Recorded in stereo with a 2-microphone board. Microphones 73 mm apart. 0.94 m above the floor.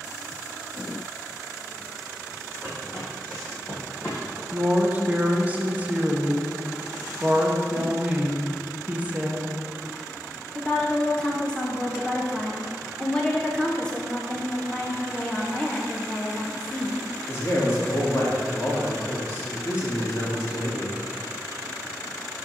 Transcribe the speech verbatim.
Yours very sincerely, Garth Delmain, he said. We got a little compass on board the Butterfly, and what did it accomplish with not letting him find his way on land and carry on the sea? His hair was full black and all that course, increasingly resembles to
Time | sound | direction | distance
2.6 | footsteps | 5° left (ahead or behind) | 2.5 m
4.5 | a woman speaking | 20° right (ahead or behind) | 0.9 m
10.6 | a woman speaking | 10° left (ahead or behind) | 0.7 m
17.3 | a man speaking | 35° left (ahead or behind) | 1.9 m